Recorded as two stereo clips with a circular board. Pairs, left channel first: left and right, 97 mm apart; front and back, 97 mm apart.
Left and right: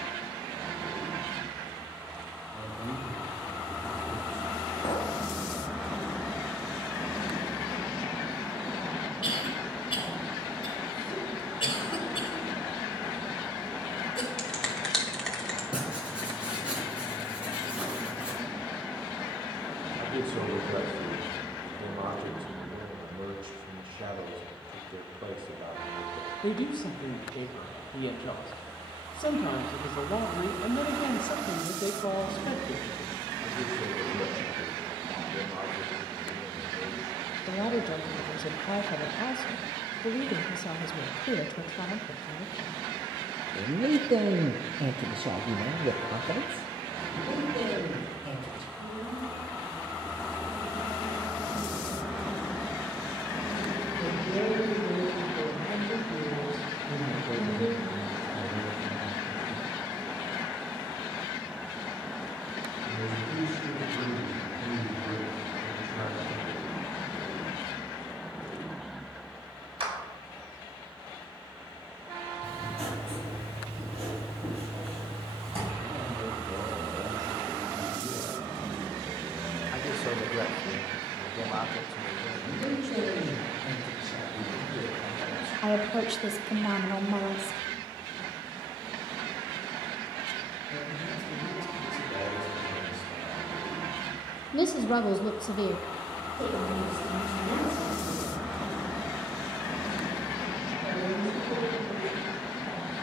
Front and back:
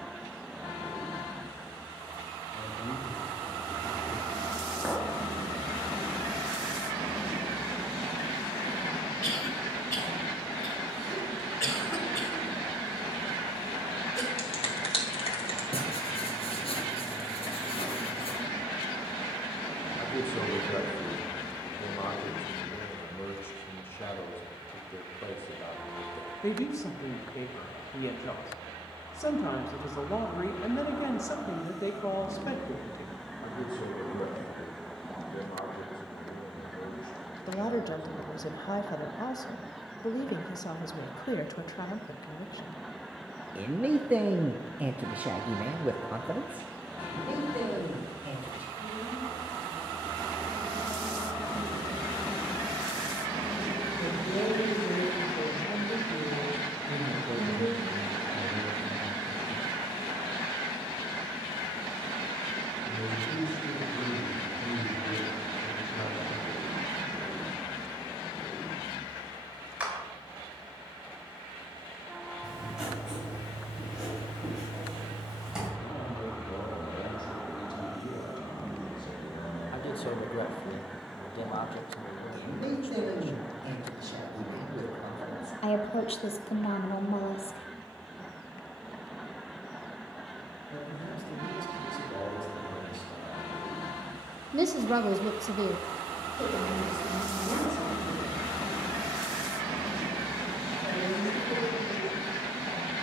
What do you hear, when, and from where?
2.5 s a man speaking: 40° right, 1.9 m; by 4.7 s 10° left, 3 m
4.8 s a clink: 90° left, 1.2 m
9.2 s a cough: 60° left, 3 m
14.4 s a finger snap: 5° left, 2.5 m
15.7 s writing: 10° right, 3.5 m
20.0 s a man speaking: 65° right, 1.9 m
26.4 s a woman speaking: 55° left, 1.5 m
33.4 s a man speaking: 35° right, 1.7 m
37.5 s a woman speaking: 50° left, 0.8 m
43.5 s a man speaking: 105° right, 0.6 m
47.0 s a man speaking: 110° right, 3.5 m
48.7 s a woman speaking: 100° right, 3 m
54.0 s a woman speaking: 5° left, 3.5 m
56.9 s a man speaking: 170° right, 1.0 m
62.9 s a man speaking: 30° right, 5 m
69.8 s a clap: 105° right, 3.5 m
72.4 s writing: 95° right, 6 m
75.8 s a man speaking: 35° right, 3 m
79.7 s a man speaking: straight ahead, 1.1 m
82.3 s a man speaking: 135° right, 3 m
85.6 s a woman speaking: 5° right, 1.1 m
90.7 s a man speaking: 35° right, 6 m
94.5 s a woman speaking: 130° left, 0.6 m
96.4 s a woman speaking: 80° right, 4.5 m
100.8 s a woman speaking: 125° right, 5.5 m